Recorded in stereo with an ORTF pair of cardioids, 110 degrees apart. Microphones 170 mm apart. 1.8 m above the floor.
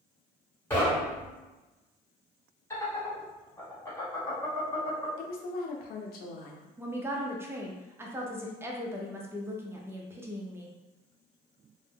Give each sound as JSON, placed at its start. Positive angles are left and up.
{"t": 0.7, "sound": "knocking", "azimuth_deg": 15, "distance_m": 1.3}
{"t": 2.7, "sound": "laughter", "azimuth_deg": 15, "distance_m": 1.4}
{"t": 5.2, "sound": "a woman speaking", "azimuth_deg": 65, "distance_m": 0.7}
{"t": 6.8, "sound": "a woman speaking", "azimuth_deg": -15, "distance_m": 0.6}